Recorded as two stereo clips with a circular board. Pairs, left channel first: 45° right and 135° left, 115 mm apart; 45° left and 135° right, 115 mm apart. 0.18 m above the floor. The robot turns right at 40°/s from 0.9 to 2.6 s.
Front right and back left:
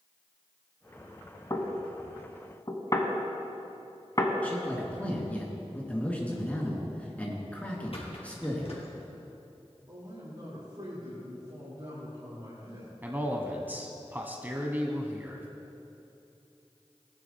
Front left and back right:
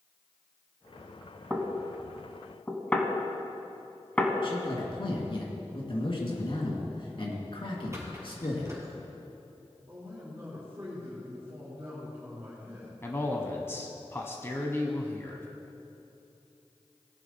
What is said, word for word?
Shaped like a plant, yet with the motions of an animal, and cracking like a spigot. Oh, I am not afraid that it will fall down upon my head. And all of its posterity will hear.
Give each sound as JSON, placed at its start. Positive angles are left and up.
{"t": 1.5, "sound": "knocking", "azimuth_deg": -65, "distance_m": 1.2}
{"t": 4.4, "sound": "a man speaking", "azimuth_deg": 30, "distance_m": 2.5}
{"t": 7.9, "sound": "a squeak", "azimuth_deg": -70, "distance_m": 2.5}
{"t": 9.9, "sound": "a man speaking", "azimuth_deg": 160, "distance_m": 3.0}
{"t": 13.0, "sound": "a man speaking", "azimuth_deg": 80, "distance_m": 1.1}